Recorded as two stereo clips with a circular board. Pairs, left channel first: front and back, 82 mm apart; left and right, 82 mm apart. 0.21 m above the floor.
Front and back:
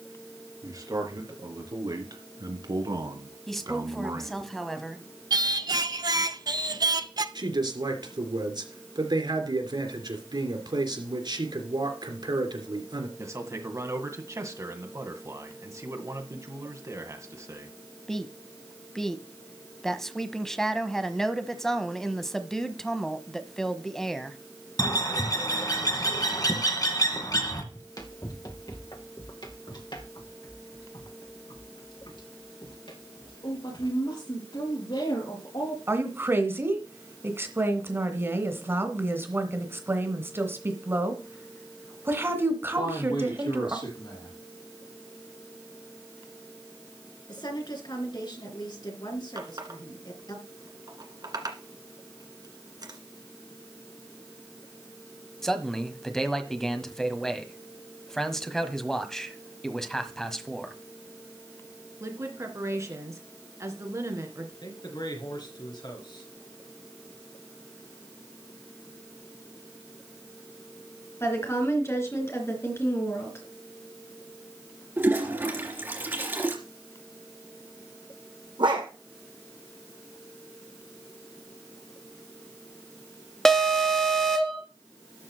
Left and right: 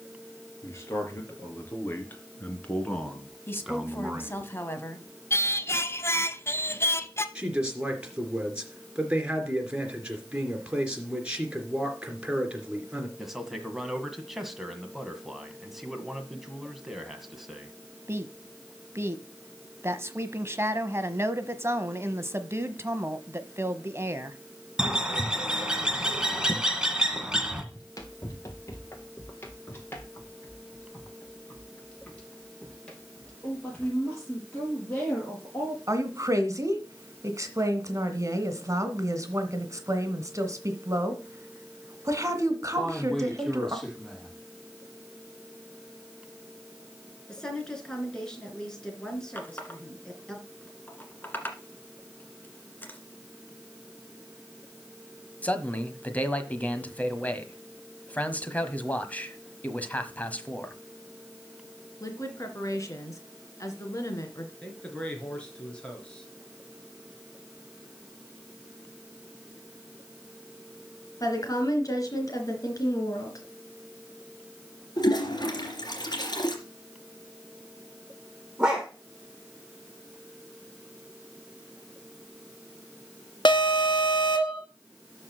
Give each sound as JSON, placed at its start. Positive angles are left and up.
{"t": 0.6, "sound": "a man speaking", "azimuth_deg": 140, "distance_m": 4.0}
{"t": 3.5, "sound": "a woman speaking", "azimuth_deg": 80, "distance_m": 1.5}
{"t": 5.3, "sound": "singing", "azimuth_deg": 145, "distance_m": 0.6}
{"t": 7.3, "sound": "a man speaking", "azimuth_deg": -165, "distance_m": 3.0}
{"t": 13.2, "sound": "a man speaking", "azimuth_deg": -175, "distance_m": 1.7}
{"t": 18.1, "sound": "a woman speaking", "azimuth_deg": -80, "distance_m": 1.1}
{"t": 24.8, "sound": "a bird", "azimuth_deg": -10, "distance_m": 1.9}
{"t": 27.7, "sound": "running footsteps", "azimuth_deg": 45, "distance_m": 2.5}
{"t": 33.4, "sound": "a woman speaking", "azimuth_deg": 10, "distance_m": 5.5}
{"t": 35.9, "sound": "a woman speaking", "azimuth_deg": -125, "distance_m": 2.0}
{"t": 42.8, "sound": "a woman speaking", "azimuth_deg": 5, "distance_m": 6.5}
{"t": 47.3, "sound": "a woman speaking", "azimuth_deg": 10, "distance_m": 3.5}
{"t": 49.4, "sound": "a running tap", "azimuth_deg": 150, "distance_m": 1.7}
{"t": 55.4, "sound": "a man speaking", "azimuth_deg": 70, "distance_m": 1.3}
{"t": 62.0, "sound": "a woman speaking", "azimuth_deg": 135, "distance_m": 2.5}
{"t": 64.6, "sound": "a man speaking", "azimuth_deg": 15, "distance_m": 3.0}
{"t": 71.2, "sound": "a woman speaking", "azimuth_deg": 50, "distance_m": 3.5}
{"t": 75.0, "sound": "a toilet flushing", "azimuth_deg": 115, "distance_m": 3.0}
{"t": 78.6, "sound": "a dog barking", "azimuth_deg": -170, "distance_m": 3.5}
{"t": 83.5, "sound": "an alarm", "azimuth_deg": 85, "distance_m": 2.5}